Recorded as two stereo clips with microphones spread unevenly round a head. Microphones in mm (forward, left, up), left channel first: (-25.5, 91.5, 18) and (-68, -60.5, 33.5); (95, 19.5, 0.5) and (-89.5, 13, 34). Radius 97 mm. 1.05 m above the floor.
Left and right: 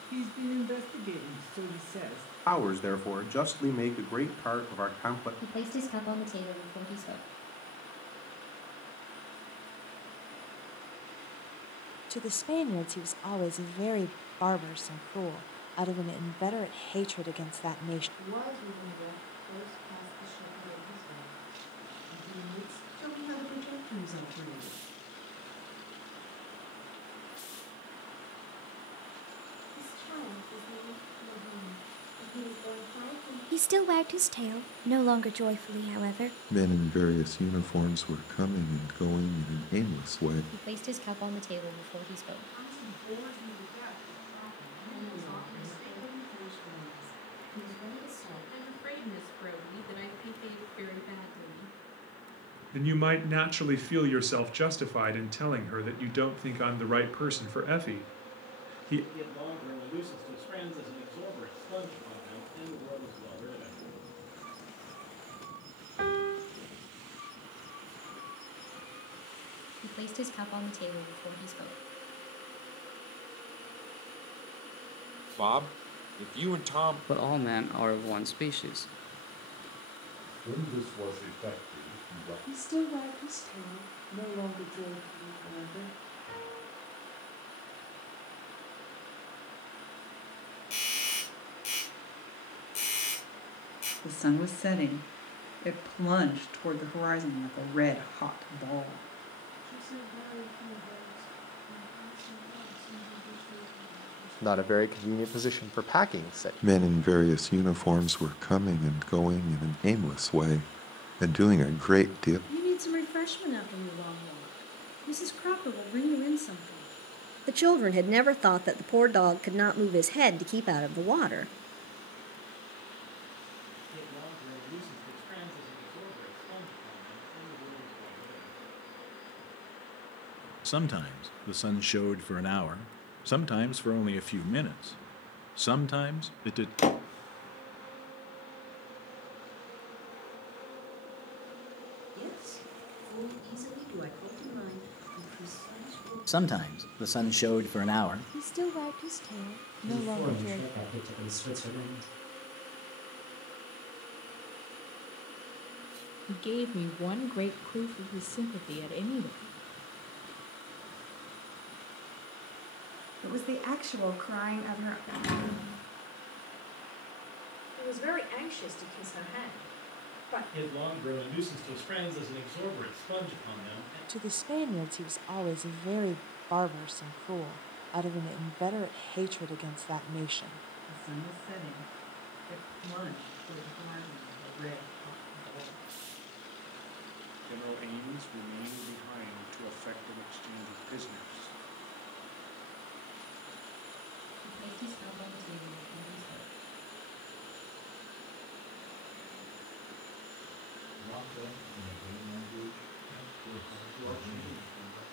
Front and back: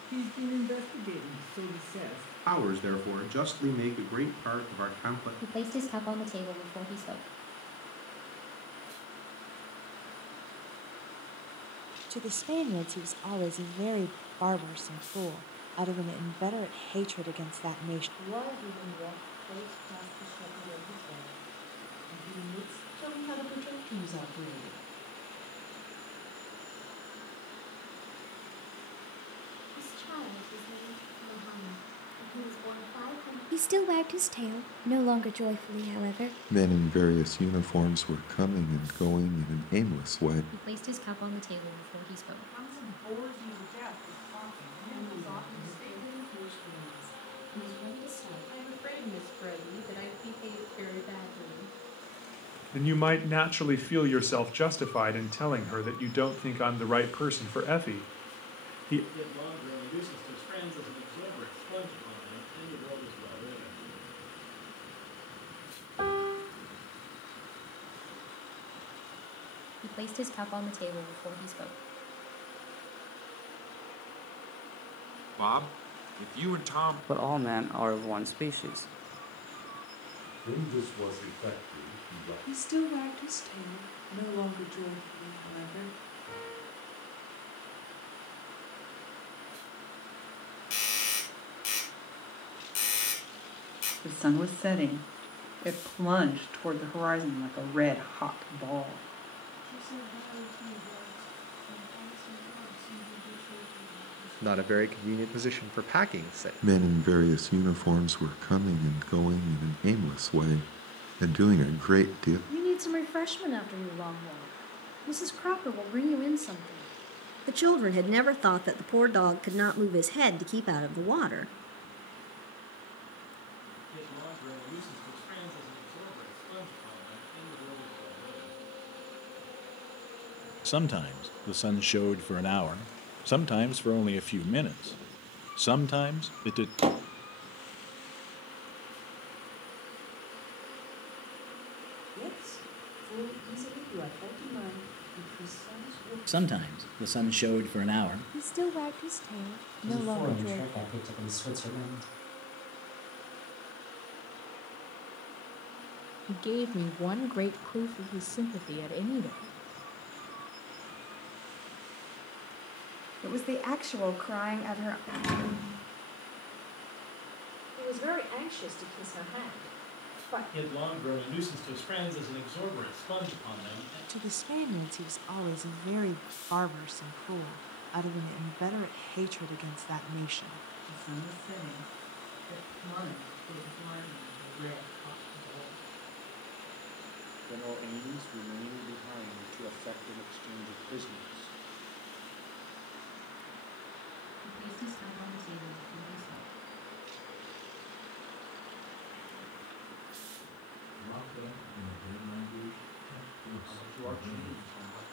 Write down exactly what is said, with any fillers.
He's been investigating, so he says. Powers, therefore, justly make a great part of our complex. He placed his cup on the table before he spoke. To the Spaniards, he was always very barbarous and cruel, out of an inveterate hatred against that nation. He was within death, close past the shepherd of his way, and he admits that we had a projection was operated. He still wagged his tail, no longer joyfully, however. Men in various uniforms were coming and going in an aimless way. He placed his cup on the table before he spoke. And you might naturally feel yourself justified in telling her that you don't think I'm the right person for Effie. He He placed his cup on the table before he spoke. Bob, if you and Tom... But all men are of one species. When this was effective, he still wagged his tail, no longer joyfully, however. The sun was setting. It plunged toward the horizon like a red-hot ball. Not a very convenient position for packing, said. Men in various uniforms were coming and going in an aimless way, and doing a great deal. You need some refreshment after your long walk. Missus Crocker will bring you in something. The children had never thought that the poor dog could not move his head to keep out of the water. Sometimes the sun showed for an hour, sometimes for only a few minutes. Sometimes it did. Sometimes the sun showed for an hour. He still wagged his tail, no longer joyful. I picked up in Switzerland. He gave me one great proof of his sympathy at any rate. It was the actual crying of her. He was very anxious to kiss her hand. But he had long grown a nuisance to his friends as an exorbitant sponge upon them. To the Spaniards, he was always very barbarous and cruel, out of an inveterate hatred against that nation. The sun was setting. It plunged to the horizon of the red hot ball. General Ames remained behind to effect an exchange of prisoners.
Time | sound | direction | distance
0.1 | a man speaking | 130° right | 1.7 m
2.5 | a man speaking | 150° left | 1.9 m
5.4 | a woman speaking | 85° left | 1.7 m
12.1 | a woman speaking | 120° left | 0.6 m
18.2 | a woman speaking | 95° right | 4.5 m
23.0 | a woman speaking | 70° left | 5.5 m
29.7 | a woman speaking | 25° left | 5.5 m
33.5 | a woman speaking | 120° right | 0.5 m
36.5 | a man speaking | 45° left | 0.8 m
40.5 | a woman speaking | 150° right | 1.2 m
42.4 | a woman speaking | 80° right | 7.5 m
44.9 | a woman speaking | 15° right | 7.5 m
48.5 | a woman speaking | 75° left | 5 m
52.7 | a man speaking | 75° right | 1.3 m
59.1 | a man speaking | 20° right | 9 m
66.0 | a piano | 105° right | 1.7 m
69.8 | a woman speaking | 80° left | 1.8 m
75.4 | a man speaking | 165° right | 1.1 m
77.1 | a man speaking | 105° left | 0.7 m
80.5 | a man speaking | 20° right | 5 m
82.5 | a woman speaking | straight ahead | 2.5 m
86.3 | a piano | 80° right | 8.5 m
90.7 | a doorbell | 15° left | 5 m
94.0 | a woman speaking | 95° left | 2.0 m
99.6 | a woman speaking | 60° right | 8 m
104.4 | a man speaking | 140° left | 0.6 m
106.6 | a man speaking | 160° left | 0.6 m
112.5 | a woman speaking | 95° left | 2 m
117.5 | a woman speaking | 140° right | 0.6 m
123.9 | a man speaking | 30° right | 9 m
130.7 | a man speaking | 60° left | 0.5 m
136.8 | a door slam | 125° left | 0.9 m
142.2 | a woman speaking | 100° right | 4 m
146.3 | a man speaking | 135° left | 0.9 m
148.3 | a woman speaking | 45° left | 0.5 m
149.8 | a woman speaking | 65° right | 6 m
156.3 | a woman speaking | 50° left | 0.9 m
163.2 | a woman speaking | 85° right | 2.0 m
165.1 | a thud | 90° left | 3 m
167.8 | a man speaking | 110° left | 4 m
170.5 | a man speaking | 55° right | 6 m
174.1 | a woman speaking | 170° right | 0.7 m
180.9 | a woman speaking | 40° right | 9 m
187.5 | a man speaking | 110° right | 1.8 m
194.4 | a woman speaking | 80° right | 9.5 m
201.0 | a man speaking | 45° right | 9 m
203.7 | a man speaking | 80° right | 5.5 m